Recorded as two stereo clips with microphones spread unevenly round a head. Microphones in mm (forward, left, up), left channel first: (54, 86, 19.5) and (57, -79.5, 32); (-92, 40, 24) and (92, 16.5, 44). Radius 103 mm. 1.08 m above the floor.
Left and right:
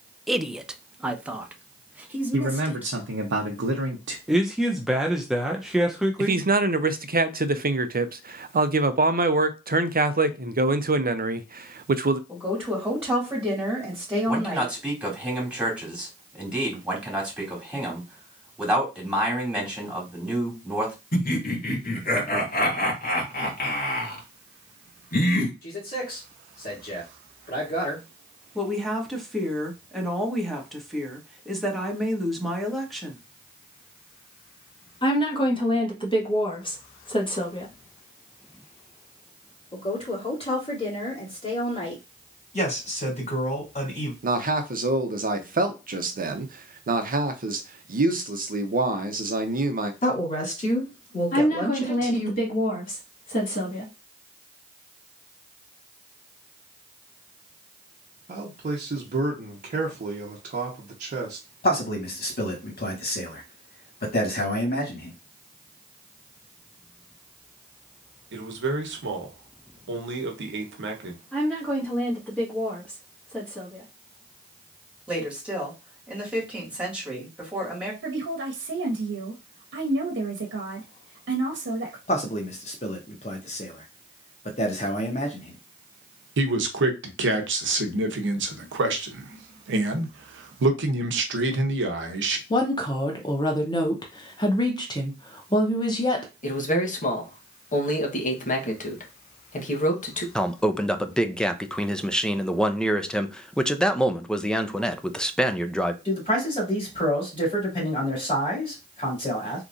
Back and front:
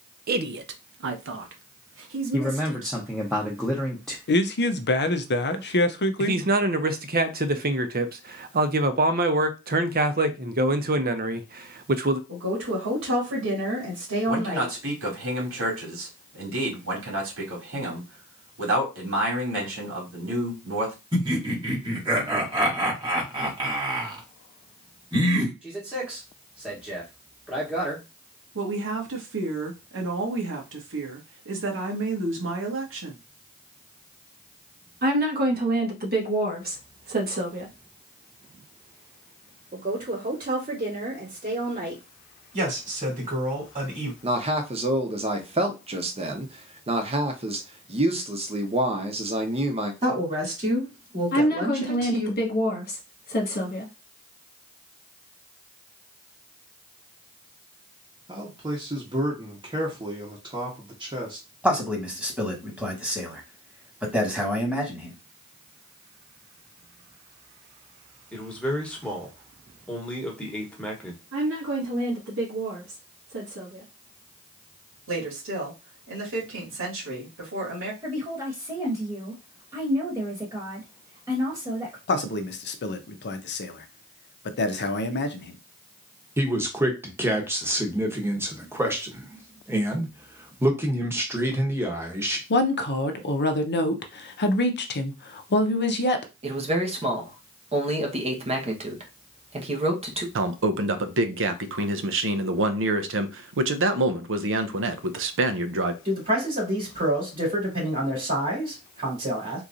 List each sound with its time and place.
0.3 s a man speaking: 5° left, 0.5 m; by 2.9 s 10° right, 1.7 m
2.3 s a man speaking: 100° right, 0.7 m
4.3 s a man speaking: straight behind, 0.5 m
6.2 s a man speaking: 55° right, 0.5 m
12.3 s a woman speaking: 10° right, 1.9 m
14.3 s a man speaking: 5° right, 2.5 m
21.1 s laughter: 60° left, 2 m
25.6 s a man speaking: 80° left, 1.5 m
28.6 s a woman speaking: 5° left, 1.3 m
35.0 s a woman speaking: 30° left, 1.5 m
39.7 s a woman speaking: 40° left, 2.5 m
42.5 s a man speaking: 45° left, 2.5 m
44.2 s a man speaking: 65° right, 0.8 m
50.0 s a woman speaking: 50° left, 2.5 m
51.3 s a woman speaking: 140° left, 1.7 m
58.3 s a man speaking: 70° right, 0.9 m
61.6 s a man speaking: 80° left, 1.8 m
68.3 s a man speaking: 105° right, 1.0 m
71.3 s a woman speaking: 5° left, 1.5 m
75.1 s a woman speaking: 5° right, 2 m
78.0 s a woman speaking: 85° right, 1.0 m
82.1 s a man speaking: 145° left, 0.8 m
86.4 s a man speaking: 85° right, 0.8 m
92.5 s a woman speaking: 155° left, 0.7 m
96.4 s a man speaking: 55° left, 1.2 m
100.3 s a man speaking: 5° left, 0.6 m
106.0 s a man speaking: 40° left, 2.5 m